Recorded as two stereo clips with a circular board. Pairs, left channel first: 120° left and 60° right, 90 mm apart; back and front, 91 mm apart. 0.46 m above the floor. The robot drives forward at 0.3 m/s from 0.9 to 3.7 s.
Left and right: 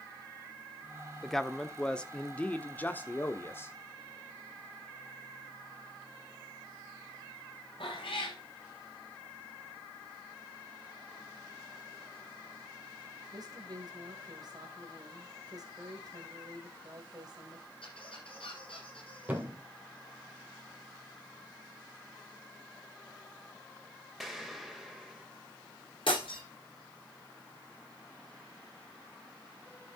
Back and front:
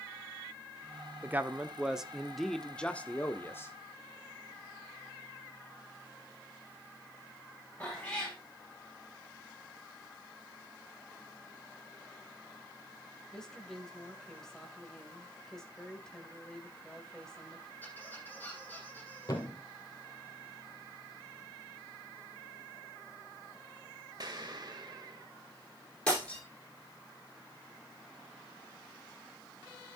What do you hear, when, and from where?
1.2 s a man speaking: 35° left, 0.9 m; by 3.7 s 150° left, 0.9 m
7.8 s a cat meowing: 105° left, 5.5 m
13.3 s a woman speaking: 95° right, 2.0 m
17.8 s a squeak: 110° left, 8 m
19.3 s a thud: 130° right, 2.5 m
24.2 s an explosion: 30° left, 2 m
26.1 s breaking glass: 100° left, 8 m